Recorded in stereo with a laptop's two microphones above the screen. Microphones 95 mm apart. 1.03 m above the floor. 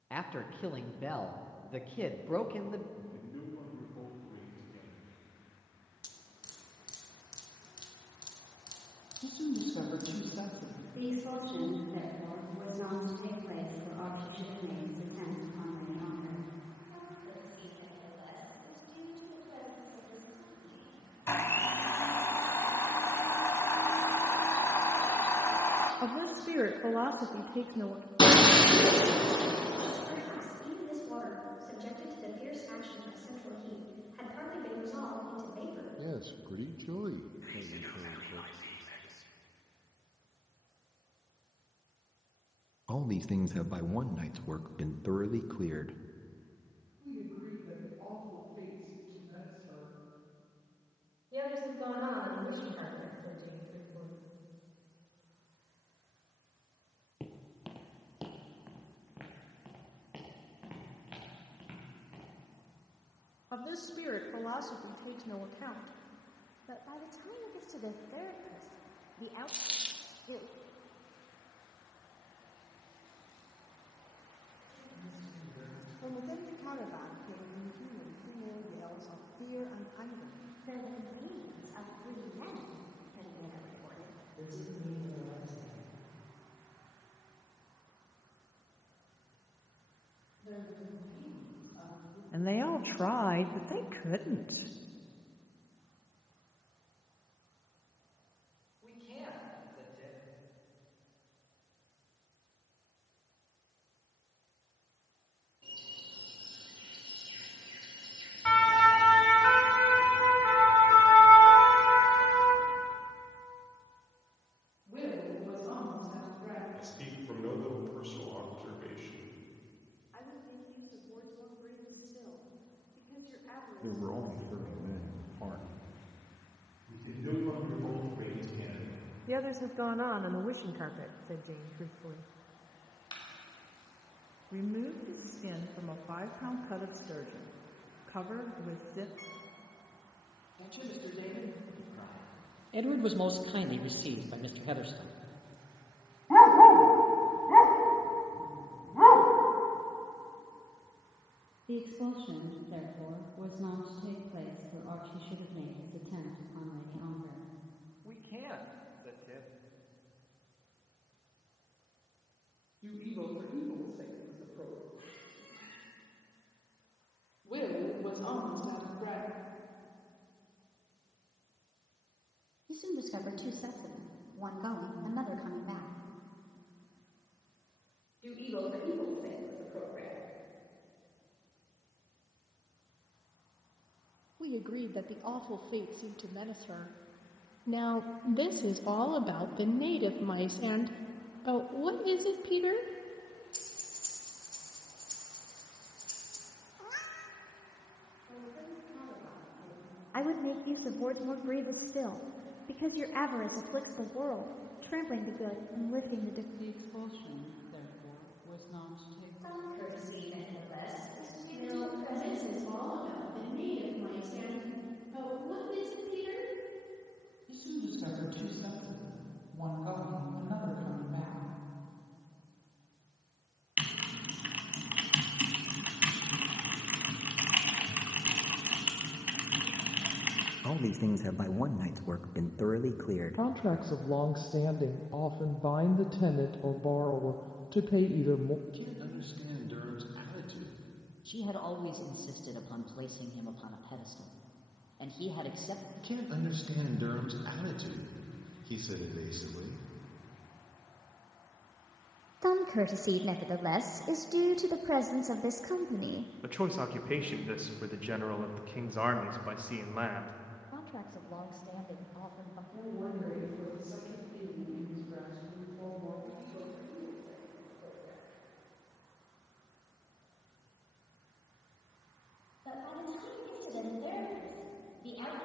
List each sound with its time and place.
0.1 s a man speaking: 15° left (ahead or behind), 0.8 m
3.0 s a man speaking: 55° left (ahead or behind), 2 m
6.0 s dripping: 50° left (ahead or behind), 1.5 m
9.2 s a woman speaking: 70° left (ahead or behind), 1.9 m
10.9 s a woman speaking: 25° right (ahead or behind), 3 m
16.9 s a woman speaking: 70° right (ahead or behind), 6.5 m
21.3 s a blender: 25° left (ahead or behind), 1.0 m
26.0 s a woman speaking: 25° right (ahead or behind), 0.9 m
28.2 s breaking glass: 55° left (ahead or behind), 3.5 m
30.1 s a woman speaking: centre (ahead or behind), 3.5 m
36.0 s a man speaking: 50° right (ahead or behind), 0.8 m
37.4 s whispering: 35° left (ahead or behind), 0.6 m
42.9 s a man speaking: 10° right (ahead or behind), 0.6 m
47.0 s a woman speaking: 60° right (ahead or behind), 7.5 m
51.3 s a woman speaking: 50° right (ahead or behind), 4.5 m
57.2 s footsteps: 5° left (ahead or behind), 1.3 m; by 62.3 s 15° right (ahead or behind), 6 m
63.5 s a woman speaking: 40° left (ahead or behind), 1.1 m
66.7 s a woman speaking: 35° left (ahead or behind), 0.9 m
69.5 s a dropped coin: 10° right (ahead or behind), 0.7 m
74.6 s a man speaking: 35° left (ahead or behind), 4 m
76.0 s a woman speaking: 40° left (ahead or behind), 1.4 m
80.6 s a woman speaking: 20° right (ahead or behind), 2 m
84.4 s a man speaking: 25° right (ahead or behind), 3.5 m
90.4 s a woman speaking: 60° left (ahead or behind), 6 m
92.3 s a woman speaking: 25° left (ahead or behind), 0.5 m
98.8 s a man speaking: 10° right (ahead or behind), 4 m
105.6 s a bird: 65° right (ahead or behind), 3 m
108.5 s a siren: 15° left (ahead or behind), 2 m; by 112.5 s 40° right (ahead or behind), 5.5 m
114.9 s a woman speaking: 30° right (ahead or behind), 5.5 m
116.8 s a man speaking: 5° right (ahead or behind), 4.5 m
120.1 s a woman speaking: 25° left (ahead or behind), 4 m
123.8 s a man speaking: 25° right (ahead or behind), 1.2 m
126.9 s a man speaking: 50° right (ahead or behind), 7.5 m
129.3 s a woman speaking: 30° right (ahead or behind), 0.5 m
133.1 s a clap: 65° left (ahead or behind), 3 m
134.5 s a woman speaking: 25° right (ahead or behind), 0.7 m
139.2 s a trumpet: 30° left (ahead or behind), 2.0 m
140.6 s a man speaking: 75° left (ahead or behind), 3 m
142.7 s a man speaking: 80° right, 0.9 m
146.3 s a dog barking: 15° left (ahead or behind), 2 m
151.7 s a woman speaking: 75° right (ahead or behind), 1.1 m
158.0 s a man speaking: 20° right (ahead or behind), 1.3 m
162.8 s a woman speaking: 25° right (ahead or behind), 1.5 m
164.9 s a squeak: 70° left (ahead or behind), 3.5 m
167.4 s a woman speaking: 80° left, 2.5 m
172.7 s a woman speaking: 50° right (ahead or behind), 1.7 m
178.2 s a woman speaking: 20° left (ahead or behind), 4.5 m
184.4 s a woman speaking: 55° right (ahead or behind), 0.8 m
187.7 s a woman speaking: 60° left (ahead or behind), 0.6 m
193.5 s breathing: 60° right (ahead or behind), 1.9 m
196.8 s a cat meowing: 40° left (ahead or behind), 0.8 m
198.3 s a woman speaking: 10° right (ahead or behind), 6.5 m
200.1 s a woman speaking: 20° left (ahead or behind), 0.6 m
206.6 s a woman speaking: 65° left (ahead or behind), 1.4 m
209.4 s a woman speaking: 40° left (ahead or behind), 5 m
211.5 s a woman speaking: 10° right (ahead or behind), 3.5 m
217.5 s a woman speaking: 80° right, 5 m
223.8 s typing on a keyboard: 20° right (ahead or behind), 1.0 m
230.6 s a man speaking: 30° left (ahead or behind), 0.7 m
233.4 s a woman speaking: 55° left (ahead or behind), 0.5 m
238.7 s a man speaking: 65° right (ahead or behind), 1.9 m
241.2 s a man speaking: 55° left (ahead or behind), 1.1 m
246.0 s a man speaking: 50° right (ahead or behind), 1.3 m
252.4 s a woman speaking: 40° right (ahead or behind), 0.6 m
256.4 s a man speaking: 15° right (ahead or behind), 0.9 m
260.7 s a woman speaking: 55° left (ahead or behind), 1.4 m
262.7 s a woman speaking: 30° right (ahead or behind), 6 m
266.2 s a woman speaking: 40° right (ahead or behind), 5.5 m
272.6 s a woman speaking: 75° left (ahead or behind), 5.5 m